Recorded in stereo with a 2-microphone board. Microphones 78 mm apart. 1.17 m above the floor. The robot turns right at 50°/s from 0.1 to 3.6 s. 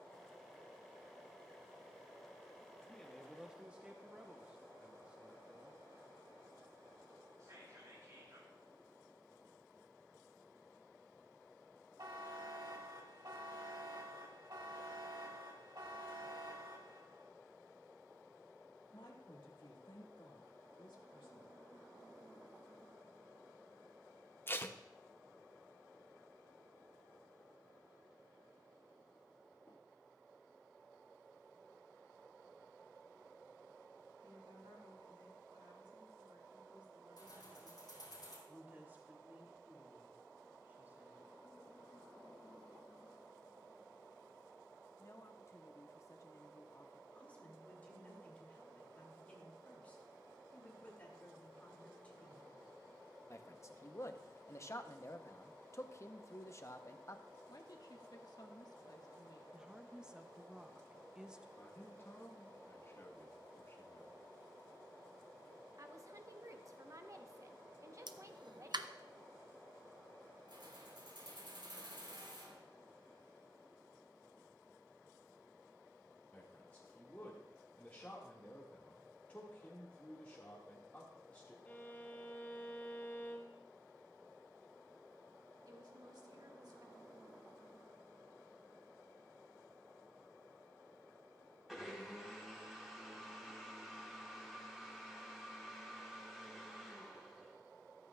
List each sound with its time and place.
2.9 s a man speaking: 165° left, 0.9 m; by 5.8 s 160° right, 0.9 m
7.4 s whispering: 55° right (ahead or behind), 2.5 m
12.0 s a buzzer: 55° right (ahead or behind), 1.8 m
18.9 s a woman speaking: 80° left, 2.0 m
24.5 s tape being pulled: 30° left (ahead or behind), 0.6 m
29.7 s tapping: 30° left (ahead or behind), 4.5 m
34.2 s a woman speaking: 90° right, 7.5 m
37.2 s keys jangling: 60° left (ahead or behind), 4 m
38.5 s a woman speaking: 25° right (ahead or behind), 2.5 m
45.0 s a woman speaking: 40° left (ahead or behind), 0.8 m
47.1 s a woman speaking: 20° left (ahead or behind), 3 m
53.3 s a man speaking: 40° left (ahead or behind), 0.8 m
57.5 s a woman speaking: 55° left (ahead or behind), 1.3 m
59.5 s a woman speaking: 10° right (ahead or behind), 0.6 m
61.6 s a man speaking: 30° left (ahead or behind), 1.3 m
65.8 s a woman speaking: 45° right (ahead or behind), 1.0 m
68.1 s a pop: 70° right (ahead or behind), 0.6 m
70.5 s keys jangling: 80° right, 5.5 m
76.3 s a man speaking: 20° left (ahead or behind), 1.9 m
81.7 s a violin: 20° left (ahead or behind), 1.0 m
85.7 s a woman speaking: 60° right (ahead or behind), 1.8 m
91.7 s a blender: 5° right (ahead or behind), 4 m